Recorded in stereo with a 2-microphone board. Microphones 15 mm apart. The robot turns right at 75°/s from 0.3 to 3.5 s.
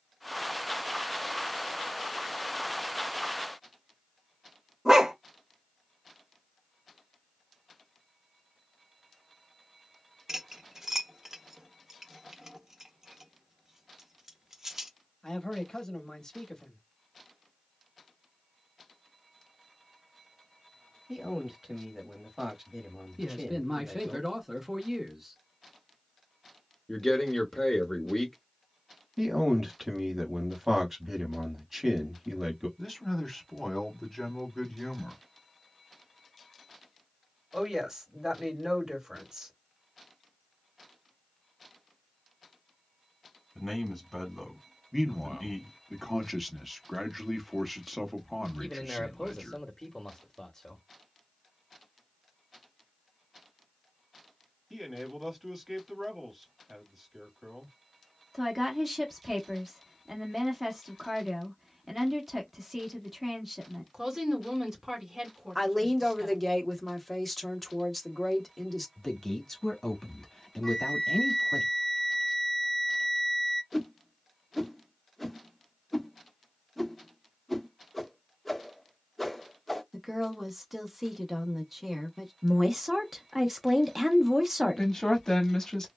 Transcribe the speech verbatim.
I have heard a cousin of mine speak of him. He owned to me that when the fox bit him on the chin... He has been my favorite author for years. You're getting your pay every week? He owned to me that when the fox bit him on the chin, he let go... This rather spoiled the general good humor. Oh yes, that made no difference. The name is Bedloe. Meanwhile, e. the consciousness gradually forced itself upon Richard. Even in their applause, some of the people must have thought so. He enabled us to escape the rebels, added the Scarecrow. So I got his ship's papers and the manifest of cargo and undertook to see to the transshipment. Closing the Woman's Party headquarters. I leaned over the gate with my face turned towards the great indus... The gates were opened, and without any question... The girl was still seated on the chair, but... Moissart? I exclaimed, and Voissart. In short then, mistress,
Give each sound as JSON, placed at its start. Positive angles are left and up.
{"t": 4.8, "sound": "a dog barking", "side_deg": -40, "distance_m": 0.9}
{"t": 10.3, "sound": "cutlery clinking", "side_deg": -35, "distance_m": 0.7}
{"t": 15.2, "sound": "a man speaking", "side_deg": 35, "distance_m": 0.8}
{"t": 21.1, "sound": "a man speaking", "side_deg": -30, "distance_m": 1.3}
{"t": 23.2, "sound": "a man speaking", "side_deg": -25, "distance_m": 0.7}
{"t": 26.9, "sound": "a man speaking", "side_deg": 20, "distance_m": 0.7}
{"t": 29.2, "sound": "a man speaking", "side_deg": -25, "distance_m": 1.2}
{"t": 32.8, "sound": "a man speaking", "side_deg": -5, "distance_m": 1.1}
{"t": 37.5, "sound": "a woman speaking", "side_deg": -45, "distance_m": 1.6}
{"t": 43.5, "sound": "a man speaking", "side_deg": 5, "distance_m": 1.5}
{"t": 44.9, "sound": "a man speaking", "side_deg": -10, "distance_m": 0.7}
{"t": 48.6, "sound": "a man speaking", "side_deg": 30, "distance_m": 0.8}
{"t": 54.7, "sound": "a man speaking", "side_deg": -25, "distance_m": 1.4}
{"t": 58.3, "sound": "a woman speaking", "side_deg": -20, "distance_m": 1.0}
{"t": 63.9, "sound": "a woman speaking", "side_deg": -35, "distance_m": 1.7}
{"t": 65.5, "sound": "a woman speaking", "side_deg": -5, "distance_m": 0.9}
{"t": 69.0, "sound": "a man speaking", "side_deg": 25, "distance_m": 1.1}
{"t": 70.6, "sound": "a flute", "side_deg": 20, "distance_m": 0.6}
{"t": 73.7, "sound": "a whoosh", "side_deg": 0, "distance_m": 0.8}
{"t": 79.9, "sound": "a woman speaking", "side_deg": -20, "distance_m": 0.7}
{"t": 82.4, "sound": "a woman speaking", "side_deg": -25, "distance_m": 0.7}
{"t": 84.8, "sound": "a woman speaking", "side_deg": 30, "distance_m": 0.9}